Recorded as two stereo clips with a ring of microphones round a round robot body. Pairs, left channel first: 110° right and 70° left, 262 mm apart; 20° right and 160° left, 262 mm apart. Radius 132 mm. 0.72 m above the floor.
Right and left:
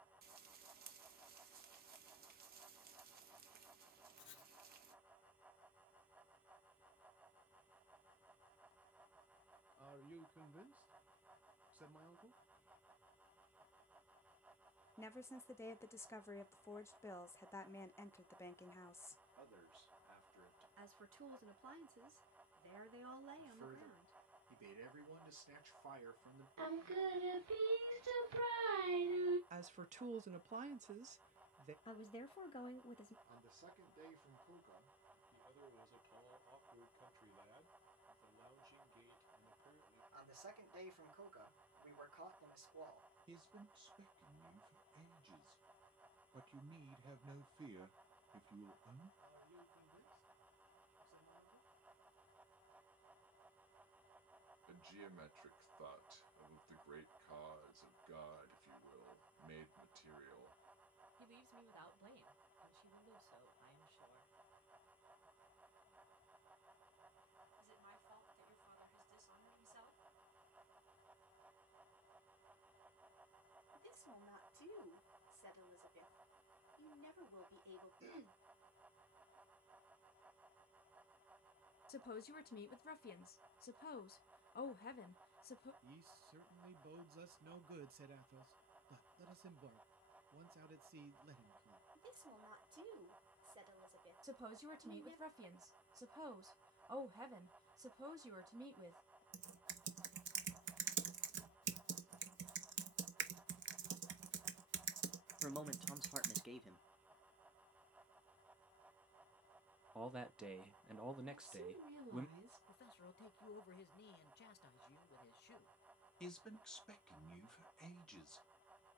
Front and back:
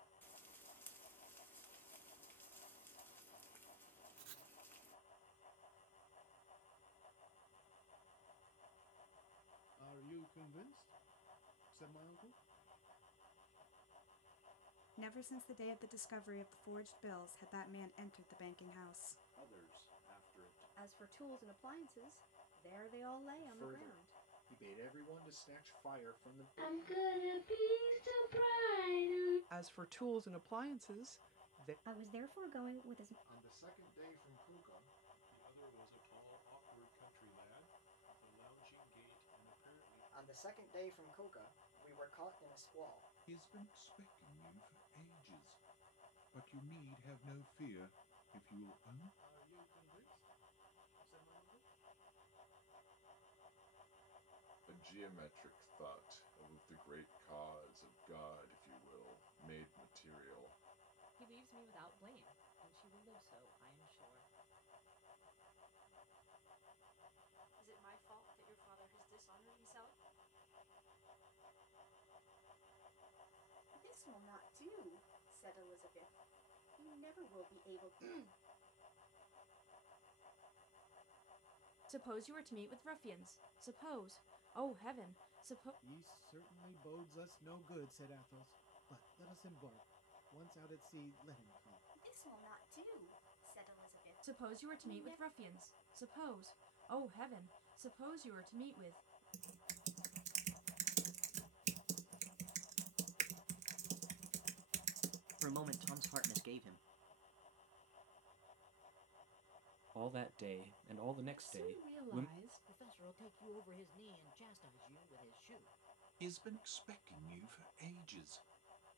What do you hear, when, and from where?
0.2 s frying: 55° left, 0.6 m
4.2 s writing: 160° right, 0.6 m
9.8 s a man speaking: 15° right, 0.7 m
15.0 s a woman speaking: 35° right, 0.6 m
19.4 s a man speaking: 60° left, 2 m
20.8 s a woman speaking: 55° left, 1.4 m
23.4 s a man speaking: 50° left, 2 m
26.6 s singing: 35° left, 1.1 m
29.5 s a woman speaking: 70° left, 0.5 m
31.9 s a woman speaking: 160° right, 0.6 m
33.2 s a man speaking: 10° left, 1.6 m
35.3 s a man speaking: 10° right, 1.3 m
40.1 s a man speaking: 45° left, 3 m
43.3 s a man speaking: straight ahead, 0.6 m
49.2 s a man speaking: 35° left, 2.0 m
54.7 s a man speaking: 55° left, 1.9 m
61.2 s a woman speaking: 70° left, 1.2 m
67.6 s a woman speaking: 75° left, 3 m
73.7 s a woman speaking: 60° left, 3.5 m
78.0 s throat clearing: 125° left, 1.3 m
81.9 s a woman speaking: 110° right, 0.6 m
85.8 s a man speaking: 45° left, 0.6 m
92.0 s a woman speaking: 5° right, 1.5 m
94.2 s a woman speaking: 140° left, 1.1 m
99.3 s typing on a keyboard: 100° left, 0.6 m
105.4 s a man speaking: 155° left, 0.7 m
110.0 s a man speaking: 150° left, 0.5 m
111.3 s a woman speaking: 120° left, 1.8 m
112.7 s a man speaking: 75° right, 0.6 m
116.2 s a man speaking: 160° left, 0.9 m